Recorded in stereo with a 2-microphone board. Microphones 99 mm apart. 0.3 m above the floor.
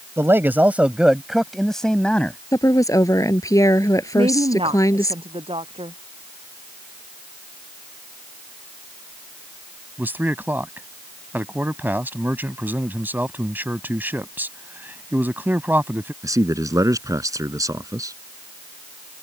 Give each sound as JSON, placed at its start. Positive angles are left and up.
{"t": 0.2, "sound": "a man speaking", "side_deg": -30}
{"t": 2.5, "sound": "a woman speaking", "side_deg": 35}
{"t": 4.1, "sound": "a woman speaking", "side_deg": -75}
{"t": 10.0, "sound": "a man speaking", "side_deg": -20}
{"t": 16.2, "sound": "a man speaking", "side_deg": -40}